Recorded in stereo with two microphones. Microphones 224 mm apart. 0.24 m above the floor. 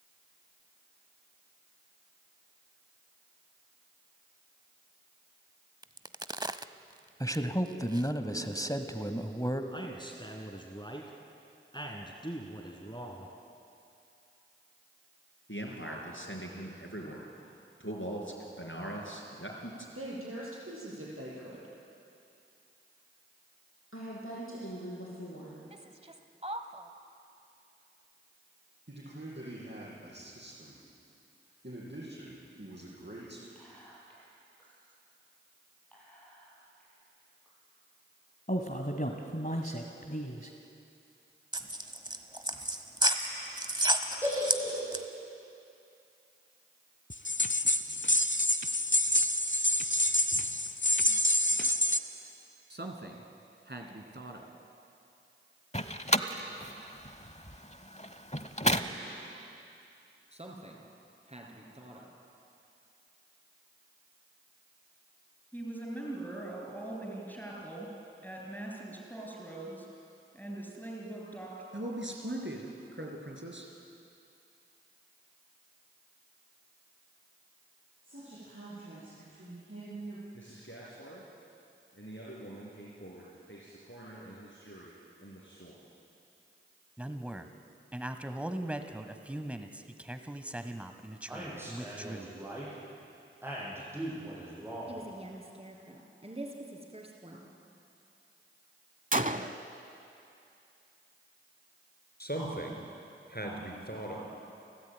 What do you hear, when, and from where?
5.8 s a crack: 20° right (ahead or behind), 0.5 m
7.2 s a man speaking: 15° left (ahead or behind), 1.1 m
9.7 s a man speaking: 20° left (ahead or behind), 2 m
15.5 s a man speaking: 70° left (ahead or behind), 4.5 m
19.9 s a woman speaking: 80° right, 7 m
23.9 s a woman speaking: 75° left (ahead or behind), 9 m
25.7 s a woman speaking: 30° right (ahead or behind), 1.3 m
28.9 s a man speaking: 55° right (ahead or behind), 8 m
33.5 s whispering: 5° left (ahead or behind), 7 m
38.5 s a man speaking: 40° left (ahead or behind), 1.3 m
41.5 s tearing paper: 20° right (ahead or behind), 1.3 m
44.2 s a giggle: 10° right (ahead or behind), 8.5 m
47.1 s a bell: 60° left (ahead or behind), 0.7 m
52.7 s a man speaking: 55° right (ahead or behind), 2.5 m
55.7 s a door slam: 30° left (ahead or behind), 0.7 m
60.3 s a man speaking: 30° right (ahead or behind), 4 m
65.5 s a woman speaking: 5° left (ahead or behind), 4 m
71.7 s a man speaking: 60° right (ahead or behind), 3.5 m
78.0 s a woman speaking: 65° right (ahead or behind), 7.5 m
80.3 s a man speaking: 65° left (ahead or behind), 5 m
87.0 s a man speaking: 5° right (ahead or behind), 1.1 m
91.3 s a man speaking: 10° right (ahead or behind), 8.5 m
94.9 s a woman speaking: 25° right (ahead or behind), 4 m
99.1 s a gunshot: 40° right (ahead or behind), 0.8 m
102.2 s a man speaking: 45° left (ahead or behind), 4 m